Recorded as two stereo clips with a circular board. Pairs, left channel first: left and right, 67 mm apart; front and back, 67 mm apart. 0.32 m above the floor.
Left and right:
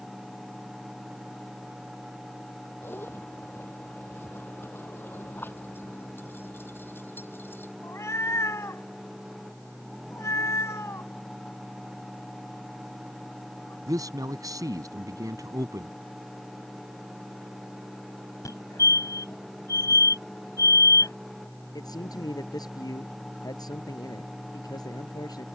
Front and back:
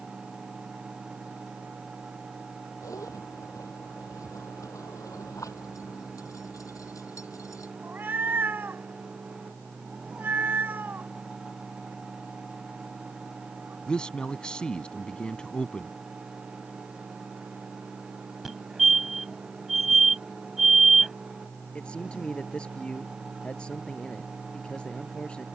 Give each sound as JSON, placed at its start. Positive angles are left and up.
{"t": 2.8, "sound": "a zipper", "azimuth_deg": 35}
{"t": 7.8, "sound": "a cat meowing", "azimuth_deg": 130}
{"t": 13.9, "sound": "a man speaking", "azimuth_deg": -75}
{"t": 18.4, "sound": "a fire alarm", "azimuth_deg": 95}
{"t": 21.8, "sound": "a man speaking", "azimuth_deg": 75}